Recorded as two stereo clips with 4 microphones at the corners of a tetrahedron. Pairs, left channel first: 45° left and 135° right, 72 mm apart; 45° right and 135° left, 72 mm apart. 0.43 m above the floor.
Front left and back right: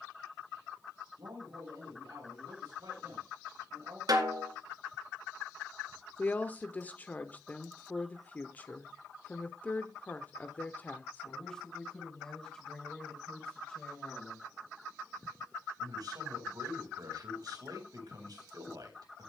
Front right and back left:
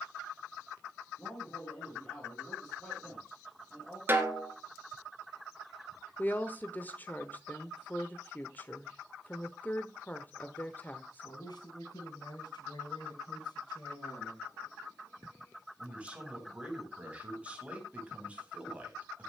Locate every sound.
1.2 s a man speaking: 125° right, 5 m
4.1 s a snare drum: 165° right, 1.8 m
6.2 s a woman speaking: 5° right, 0.9 m
11.2 s a man speaking: 35° right, 3 m
15.8 s a man speaking: 155° right, 3.5 m